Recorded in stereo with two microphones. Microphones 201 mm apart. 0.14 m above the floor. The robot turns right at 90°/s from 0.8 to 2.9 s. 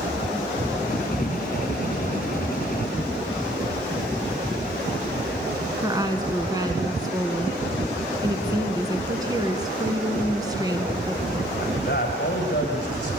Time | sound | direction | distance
5.8 | a woman speaking | 20° right (ahead or behind) | 1.7 m
11.6 | a man speaking | 50° left (ahead or behind) | 5.5 m